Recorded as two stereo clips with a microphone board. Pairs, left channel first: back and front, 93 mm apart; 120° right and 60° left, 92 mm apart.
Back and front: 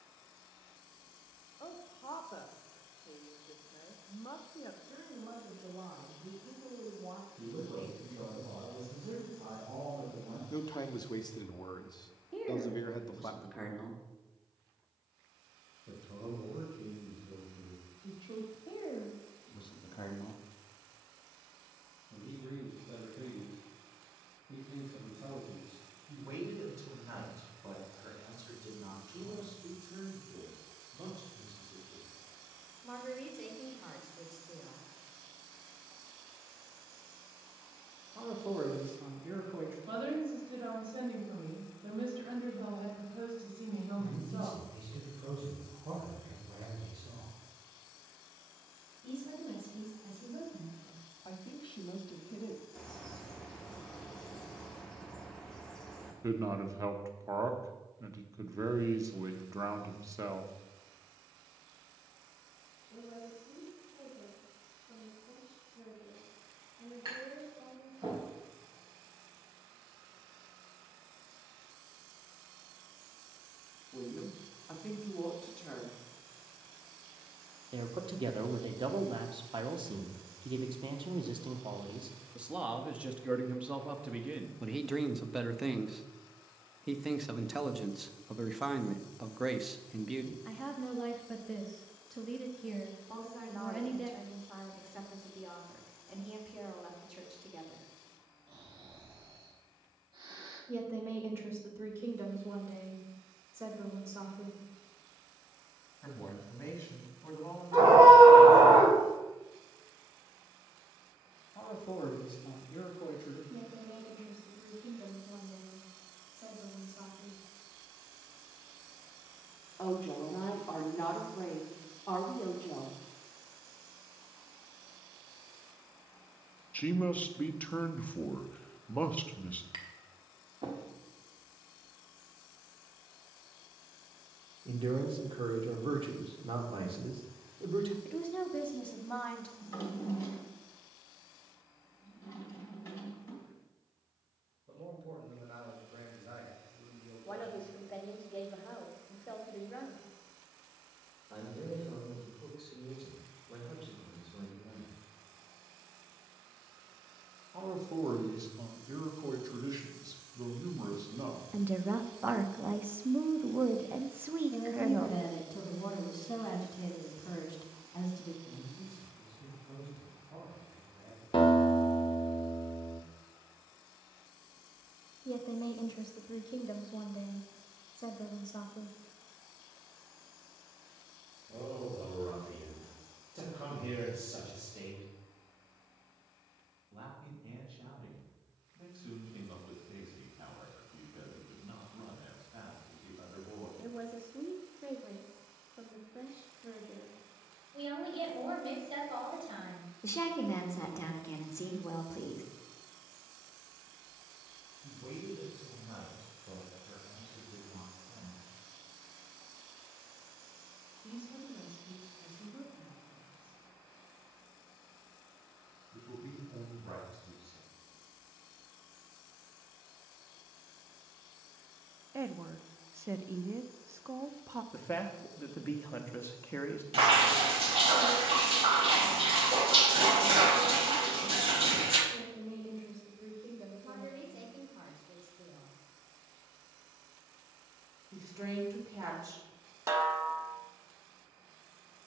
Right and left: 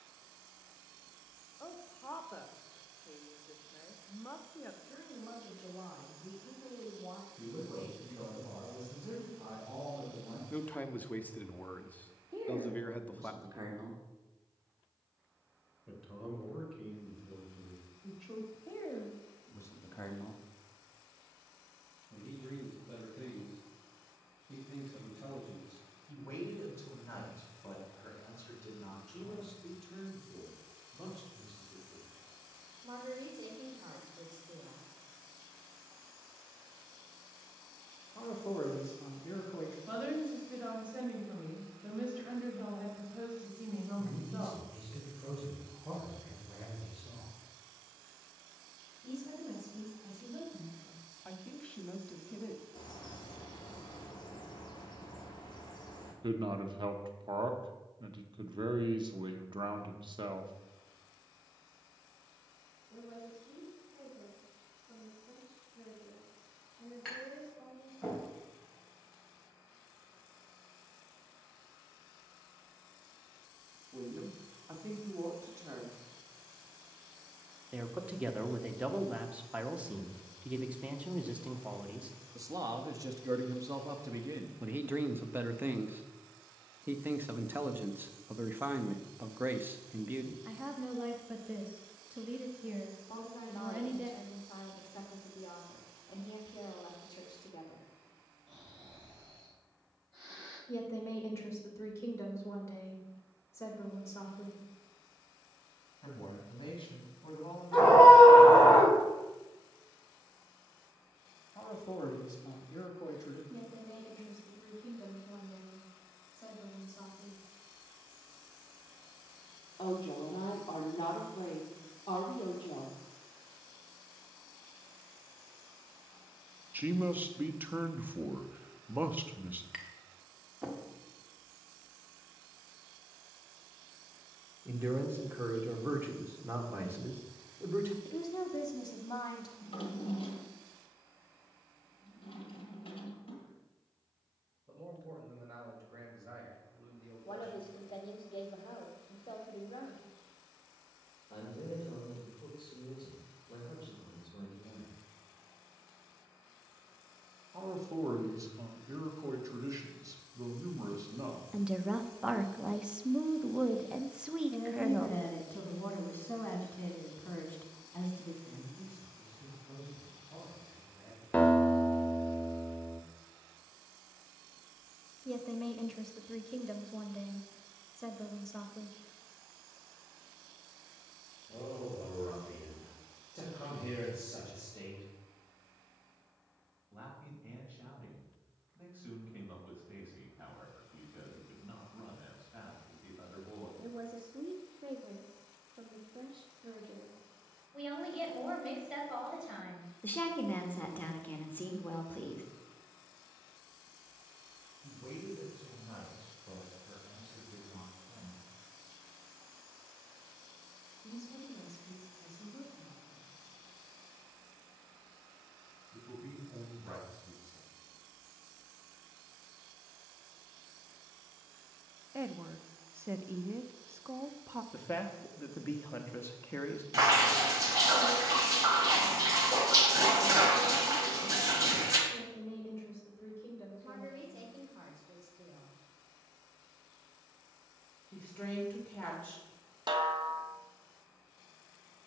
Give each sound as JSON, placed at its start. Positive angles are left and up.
{"t": 1.6, "sound": "a woman speaking", "azimuth_deg": 180, "distance_m": 0.8}
{"t": 4.9, "sound": "a woman speaking", "azimuth_deg": -35, "distance_m": 3.0}
{"t": 7.4, "sound": "a man speaking", "azimuth_deg": -5, "distance_m": 4.5}
{"t": 10.5, "sound": "a man speaking", "azimuth_deg": 175, "distance_m": 0.6}
{"t": 12.3, "sound": "a man speaking", "azimuth_deg": 90, "distance_m": 1.4}
{"t": 15.9, "sound": "a man speaking", "azimuth_deg": -30, "distance_m": 2.5}
{"t": 18.7, "sound": "a man speaking", "azimuth_deg": -175, "distance_m": 0.9}
{"t": 22.1, "sound": "a man speaking", "azimuth_deg": -30, "distance_m": 3.5}
{"t": 26.1, "sound": "a man speaking", "azimuth_deg": -55, "distance_m": 3.5}
{"t": 29.1, "sound": "a man speaking", "azimuth_deg": -35, "distance_m": 2.0}
{"t": 32.8, "sound": "a woman speaking", "azimuth_deg": 95, "distance_m": 1.6}
{"t": 38.1, "sound": "a man speaking", "azimuth_deg": -65, "distance_m": 1.4}
{"t": 39.9, "sound": "a woman speaking", "azimuth_deg": -15, "distance_m": 3.0}
{"t": 44.0, "sound": "a man speaking", "azimuth_deg": -25, "distance_m": 2.5}
{"t": 49.0, "sound": "a woman speaking", "azimuth_deg": 10, "distance_m": 3.5}
{"t": 51.2, "sound": "a woman speaking", "azimuth_deg": 165, "distance_m": 0.9}
{"t": 52.8, "sound": "a bird", "azimuth_deg": -95, "distance_m": 1.9}
{"t": 56.2, "sound": "a man speaking", "azimuth_deg": 50, "distance_m": 0.9}
{"t": 62.9, "sound": "a woman speaking", "azimuth_deg": -10, "distance_m": 5.0}
{"t": 67.0, "sound": "tapping", "azimuth_deg": -35, "distance_m": 4.0}
{"t": 73.9, "sound": "a woman speaking", "azimuth_deg": 110, "distance_m": 1.5}
{"t": 77.7, "sound": "a man speaking", "azimuth_deg": -15, "distance_m": 0.9}
{"t": 82.3, "sound": "a man speaking", "azimuth_deg": 70, "distance_m": 0.9}
{"t": 84.6, "sound": "a man speaking", "azimuth_deg": 85, "distance_m": 0.6}
{"t": 90.5, "sound": "a woman speaking", "azimuth_deg": 95, "distance_m": 1.0}
{"t": 93.1, "sound": "a woman speaking", "azimuth_deg": -85, "distance_m": 2.0}
{"t": 98.5, "sound": "snoring", "azimuth_deg": -30, "distance_m": 4.5}
{"t": 100.7, "sound": "a woman speaking", "azimuth_deg": -60, "distance_m": 2.5}
{"t": 106.0, "sound": "a woman speaking", "azimuth_deg": -115, "distance_m": 2.5}
{"t": 107.7, "sound": "a scream", "azimuth_deg": -45, "distance_m": 4.5}
{"t": 111.5, "sound": "a man speaking", "azimuth_deg": -155, "distance_m": 1.0}
{"t": 113.5, "sound": "a woman speaking", "azimuth_deg": -50, "distance_m": 3.5}
{"t": 119.8, "sound": "a woman speaking", "azimuth_deg": -115, "distance_m": 1.3}
{"t": 126.7, "sound": "a man speaking", "azimuth_deg": 115, "distance_m": 0.6}
{"t": 129.7, "sound": "tapping", "azimuth_deg": -20, "distance_m": 1.1}
{"t": 134.7, "sound": "a man speaking", "azimuth_deg": 0, "distance_m": 1.4}
{"t": 138.1, "sound": "a woman speaking", "azimuth_deg": -110, "distance_m": 1.5}
{"t": 139.6, "sound": "a drawer", "azimuth_deg": -115, "distance_m": 2.0}
{"t": 144.7, "sound": "a man speaking", "azimuth_deg": 5, "distance_m": 3.5}
{"t": 147.2, "sound": "a woman speaking", "azimuth_deg": -105, "distance_m": 2.0}
{"t": 151.3, "sound": "a man speaking", "azimuth_deg": -80, "distance_m": 2.0}
{"t": 157.5, "sound": "a man speaking", "azimuth_deg": 25, "distance_m": 1.4}
{"t": 161.5, "sound": "a woman speaking", "azimuth_deg": 0, "distance_m": 0.6}
{"t": 164.5, "sound": "a woman speaking", "azimuth_deg": -175, "distance_m": 1.4}
{"t": 168.4, "sound": "a man speaking", "azimuth_deg": -45, "distance_m": 3.5}
{"t": 171.3, "sound": "a guitar", "azimuth_deg": 165, "distance_m": 0.7}
{"t": 175.2, "sound": "a woman speaking", "azimuth_deg": 155, "distance_m": 0.9}
{"t": 181.5, "sound": "a man speaking", "azimuth_deg": -55, "distance_m": 3.0}
{"t": 186.9, "sound": "a man speaking", "azimuth_deg": -10, "distance_m": 3.0}
{"t": 193.8, "sound": "a woman speaking", "azimuth_deg": 70, "distance_m": 1.3}
{"t": 197.7, "sound": "a woman speaking", "azimuth_deg": -20, "distance_m": 3.0}
{"t": 200.0, "sound": "a woman speaking", "azimuth_deg": -165, "distance_m": 1.1}
{"t": 204.8, "sound": "a man speaking", "azimuth_deg": -20, "distance_m": 2.5}
{"t": 211.0, "sound": "a woman speaking", "azimuth_deg": -75, "distance_m": 1.8}
{"t": 215.9, "sound": "a man speaking", "azimuth_deg": 0, "distance_m": 5.0}
{"t": 222.1, "sound": "a woman speaking", "azimuth_deg": 30, "distance_m": 0.5}
{"t": 224.7, "sound": "a man speaking", "azimuth_deg": -150, "distance_m": 0.8}
{"t": 226.9, "sound": "dripping", "azimuth_deg": 10, "distance_m": 1.5}
{"t": 232.1, "sound": "a woman speaking", "azimuth_deg": -55, "distance_m": 3.0}
{"t": 233.8, "sound": "a woman speaking", "azimuth_deg": 10, "distance_m": 3.0}
{"t": 238.1, "sound": "a woman speaking", "azimuth_deg": -50, "distance_m": 3.0}
{"t": 239.9, "sound": "a snare drum", "azimuth_deg": 55, "distance_m": 1.1}